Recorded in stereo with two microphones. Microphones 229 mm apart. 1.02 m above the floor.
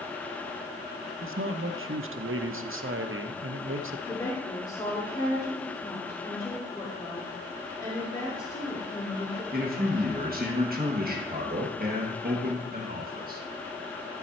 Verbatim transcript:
It's not much use to lady society, and it makes it The banker saw the carriage of the count enter the courtyard and advance to meet her new In a few friend. years, he returned to Chicago and opened an office.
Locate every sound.
1.2 s a man speaking: 65° right (ahead or behind), 0.6 m
4.1 s a woman speaking: 20° left (ahead or behind), 2.5 m
9.5 s a man speaking: 40° right (ahead or behind), 1.3 m